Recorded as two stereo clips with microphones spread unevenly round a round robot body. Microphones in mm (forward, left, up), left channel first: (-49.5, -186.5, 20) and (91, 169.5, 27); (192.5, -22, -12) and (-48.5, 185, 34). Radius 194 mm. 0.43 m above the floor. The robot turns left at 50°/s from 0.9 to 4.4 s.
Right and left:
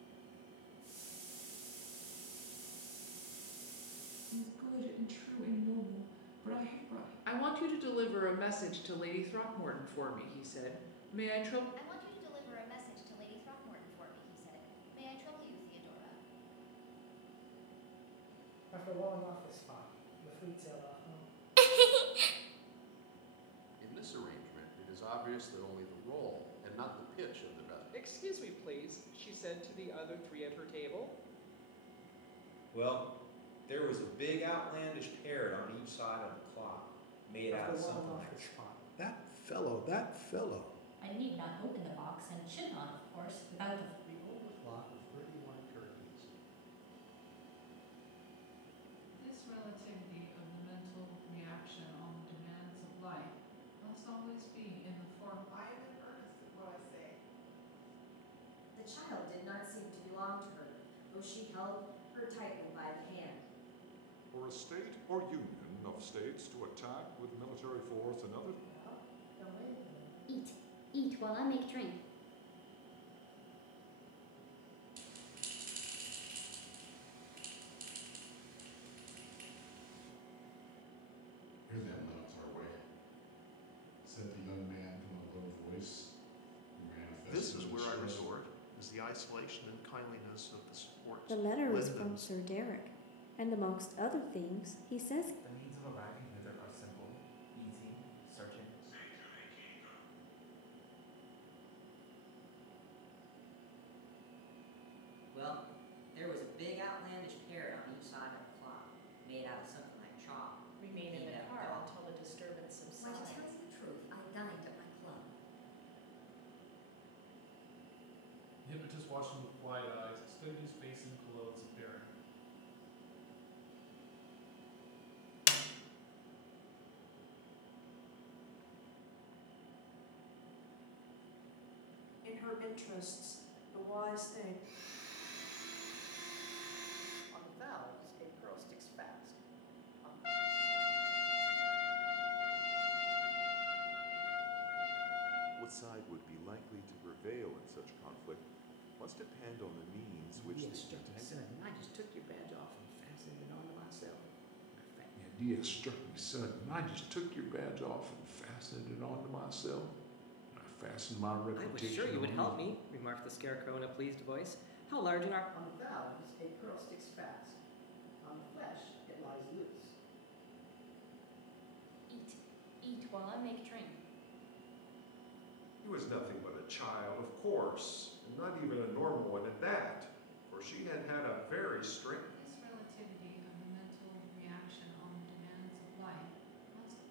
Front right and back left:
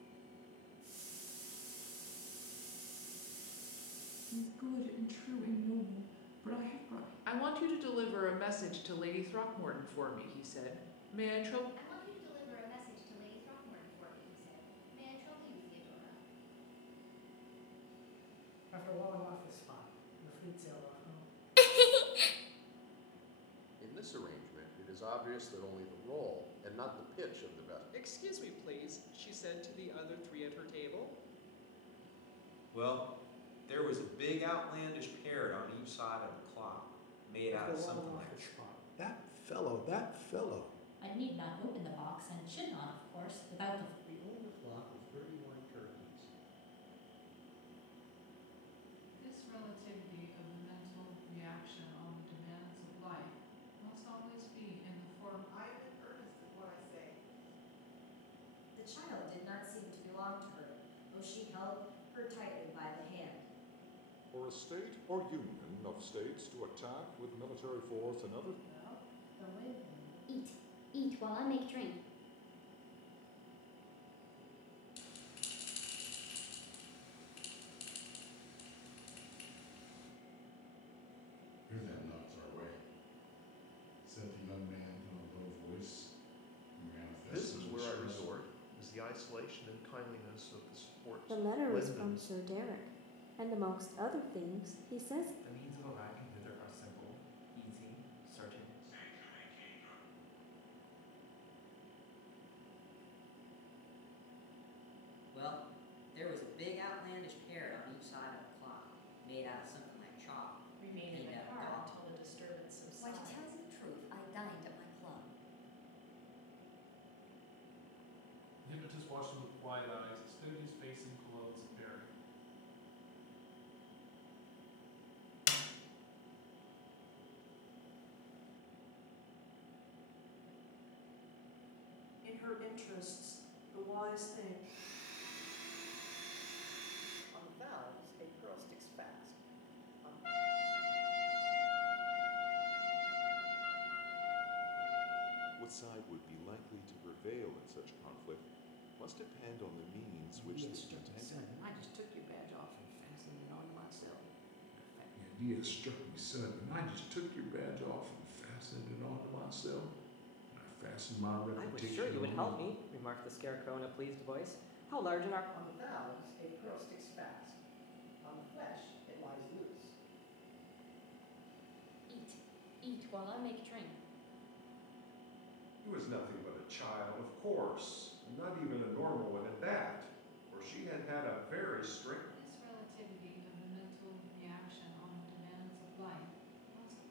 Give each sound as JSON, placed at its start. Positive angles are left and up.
{"t": 4.3, "sound": "a woman speaking", "azimuth_deg": 60, "distance_m": 4.5}
{"t": 7.3, "sound": "a woman speaking", "azimuth_deg": -60, "distance_m": 1.1}
{"t": 11.8, "sound": "a woman speaking", "azimuth_deg": -100, "distance_m": 2.5}
{"t": 18.7, "sound": "a man speaking", "azimuth_deg": -35, "distance_m": 2.0}
{"t": 21.6, "sound": "a giggle", "azimuth_deg": 20, "distance_m": 0.8}
{"t": 23.8, "sound": "a man speaking", "azimuth_deg": 55, "distance_m": 1.8}
{"t": 27.9, "sound": "a woman speaking", "azimuth_deg": -25, "distance_m": 1.3}
{"t": 32.7, "sound": "a man speaking", "azimuth_deg": -45, "distance_m": 2.0}
{"t": 37.5, "sound": "a man speaking", "azimuth_deg": 85, "distance_m": 1.3}
{"t": 39.0, "sound": "a man speaking", "azimuth_deg": -65, "distance_m": 0.8}
{"t": 41.0, "sound": "a woman speaking", "azimuth_deg": 30, "distance_m": 4.0}
{"t": 44.0, "sound": "a man speaking", "azimuth_deg": 85, "distance_m": 2.0}
{"t": 49.1, "sound": "a woman speaking", "azimuth_deg": -60, "distance_m": 5.0}
{"t": 55.5, "sound": "a woman speaking", "azimuth_deg": -70, "distance_m": 5.5}
{"t": 58.8, "sound": "a woman speaking", "azimuth_deg": -50, "distance_m": 5.0}
{"t": 64.3, "sound": "a man speaking", "azimuth_deg": 60, "distance_m": 1.1}
{"t": 68.7, "sound": "a woman speaking", "azimuth_deg": 55, "distance_m": 3.5}
{"t": 70.3, "sound": "a woman speaking", "azimuth_deg": -70, "distance_m": 0.9}
{"t": 75.0, "sound": "a bell", "azimuth_deg": 0, "distance_m": 3.5}
{"t": 81.7, "sound": "a man speaking", "azimuth_deg": -100, "distance_m": 4.0}
{"t": 87.3, "sound": "a man speaking", "azimuth_deg": -120, "distance_m": 1.1}
{"t": 91.3, "sound": "a woman speaking", "azimuth_deg": -140, "distance_m": 0.7}
{"t": 95.4, "sound": "a man speaking", "azimuth_deg": -30, "distance_m": 3.0}
{"t": 98.8, "sound": "whispering", "azimuth_deg": -80, "distance_m": 6.5}
{"t": 105.3, "sound": "a man speaking", "azimuth_deg": 15, "distance_m": 3.0}
{"t": 110.8, "sound": "a woman speaking", "azimuth_deg": 130, "distance_m": 2.5}
{"t": 113.0, "sound": "a woman speaking", "azimuth_deg": -55, "distance_m": 2.5}
{"t": 118.7, "sound": "a man speaking", "azimuth_deg": 135, "distance_m": 3.0}
{"t": 125.5, "sound": "a snare drum", "azimuth_deg": -85, "distance_m": 0.9}
{"t": 132.2, "sound": "a woman speaking", "azimuth_deg": -85, "distance_m": 2.5}
{"t": 134.6, "sound": "a blender", "azimuth_deg": 150, "distance_m": 2.0}
{"t": 137.3, "sound": "a man speaking", "azimuth_deg": 70, "distance_m": 1.9}
{"t": 140.2, "sound": "a trumpet", "azimuth_deg": -105, "distance_m": 1.3}
{"t": 145.6, "sound": "a man speaking", "azimuth_deg": -10, "distance_m": 0.9}
{"t": 150.3, "sound": "a man speaking", "azimuth_deg": 125, "distance_m": 1.0}
{"t": 155.2, "sound": "a man speaking", "azimuth_deg": 155, "distance_m": 1.4}
{"t": 161.6, "sound": "a man speaking", "azimuth_deg": -95, "distance_m": 0.8}
{"t": 165.5, "sound": "a man speaking", "azimuth_deg": -65, "distance_m": 6.5}
{"t": 172.1, "sound": "a woman speaking", "azimuth_deg": 60, "distance_m": 2.0}
{"t": 175.8, "sound": "a man speaking", "azimuth_deg": -160, "distance_m": 1.5}
{"t": 182.3, "sound": "a woman speaking", "azimuth_deg": 125, "distance_m": 3.0}